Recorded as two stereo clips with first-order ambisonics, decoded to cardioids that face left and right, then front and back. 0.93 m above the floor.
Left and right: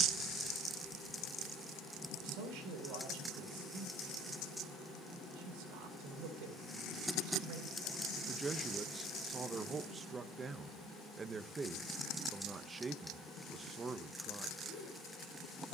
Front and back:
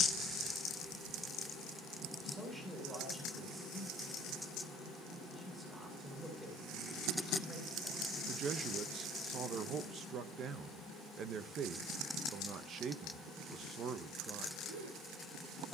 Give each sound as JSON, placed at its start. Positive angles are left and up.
{"t": 2.2, "sound": "a man speaking", "azimuth_deg": -105, "distance_m": 8.0}
{"t": 8.3, "sound": "a man speaking", "azimuth_deg": -150, "distance_m": 1.0}
{"t": 14.7, "sound": "a gasp", "azimuth_deg": 160, "distance_m": 9.0}